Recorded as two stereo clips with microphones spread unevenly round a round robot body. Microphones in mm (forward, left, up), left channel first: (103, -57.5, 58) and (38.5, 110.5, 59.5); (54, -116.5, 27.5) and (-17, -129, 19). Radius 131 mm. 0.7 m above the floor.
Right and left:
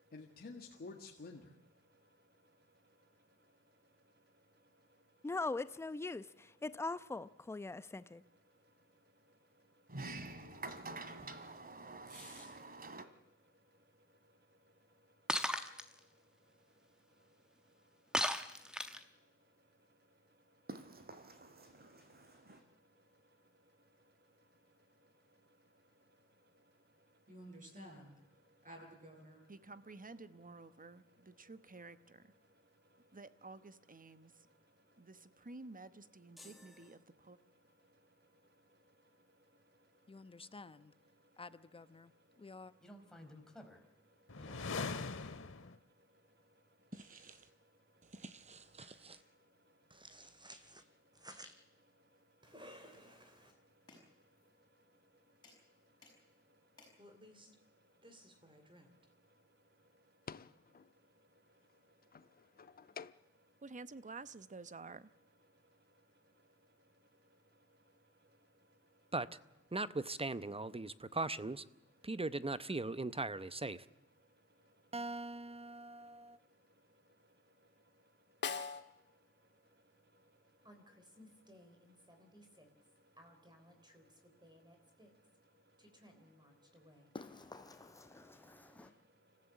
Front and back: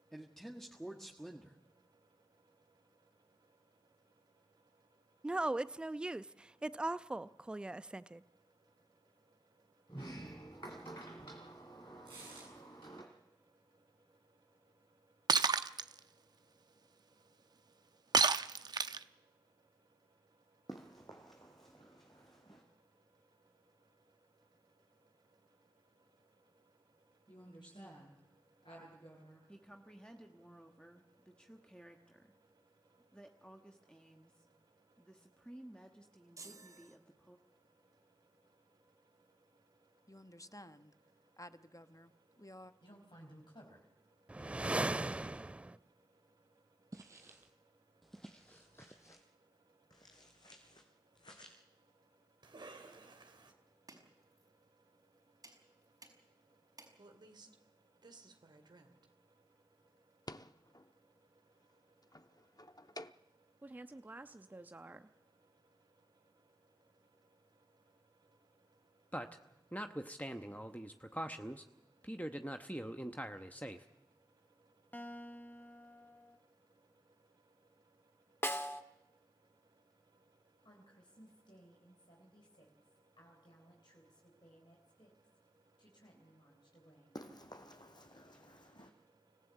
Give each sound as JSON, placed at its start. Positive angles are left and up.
{"t": 0.1, "sound": "a man speaking", "azimuth_deg": -75, "distance_m": 1.7}
{"t": 5.2, "sound": "a woman speaking", "azimuth_deg": -125, "distance_m": 0.6}
{"t": 9.9, "sound": "a sliding door", "azimuth_deg": 75, "distance_m": 1.6}
{"t": 12.1, "sound": "tearing paper", "azimuth_deg": 165, "distance_m": 7.0}
{"t": 15.3, "sound": "breaking glass", "azimuth_deg": -160, "distance_m": 0.6}
{"t": 20.7, "sound": "running footsteps", "azimuth_deg": 80, "distance_m": 2.0}
{"t": 27.3, "sound": "a woman speaking", "azimuth_deg": 65, "distance_m": 10.0}
{"t": 29.5, "sound": "a woman speaking", "azimuth_deg": 90, "distance_m": 1.0}
{"t": 36.4, "sound": "a chime", "azimuth_deg": -160, "distance_m": 1.6}
{"t": 40.1, "sound": "a woman speaking", "azimuth_deg": -20, "distance_m": 1.0}
{"t": 42.8, "sound": "a man speaking", "azimuth_deg": 20, "distance_m": 5.0}
{"t": 44.3, "sound": "a whoosh", "azimuth_deg": -95, "distance_m": 0.7}
{"t": 46.9, "sound": "footsteps", "azimuth_deg": 150, "distance_m": 0.9}
{"t": 52.4, "sound": "a cough", "azimuth_deg": 180, "distance_m": 3.0}
{"t": 53.9, "sound": "chopping", "azimuth_deg": -140, "distance_m": 5.5}
{"t": 57.0, "sound": "a woman speaking", "azimuth_deg": 180, "distance_m": 2.5}
{"t": 60.3, "sound": "a rattle", "azimuth_deg": -30, "distance_m": 0.7}
{"t": 63.6, "sound": "a woman speaking", "azimuth_deg": 140, "distance_m": 0.6}
{"t": 69.1, "sound": "a man speaking", "azimuth_deg": 75, "distance_m": 0.7}
{"t": 74.9, "sound": "a guitar", "azimuth_deg": 75, "distance_m": 0.5}
{"t": 78.4, "sound": "a snare drum", "azimuth_deg": -50, "distance_m": 1.6}
{"t": 80.7, "sound": "a woman speaking", "azimuth_deg": 45, "distance_m": 3.5}
{"t": 87.2, "sound": "running footsteps", "azimuth_deg": -5, "distance_m": 2.0}